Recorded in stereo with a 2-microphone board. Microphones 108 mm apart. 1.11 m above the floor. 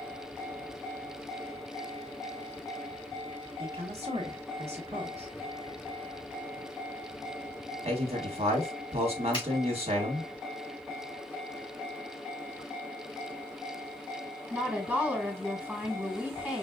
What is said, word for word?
They kind of sorted, I suppose. eighteen thirty-five, Postmaster, New Salem. Not a dollar of your fine will we pay.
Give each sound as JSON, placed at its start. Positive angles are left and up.
{"t": 3.6, "sound": "a woman speaking", "side_deg": -70, "distance_m": 1.2}
{"t": 7.8, "sound": "a man speaking", "side_deg": -70, "distance_m": 1.2}
{"t": 9.3, "sound": "a finger snap", "side_deg": 50, "distance_m": 2.0}
{"t": 14.5, "sound": "a woman speaking", "side_deg": -10, "distance_m": 1.3}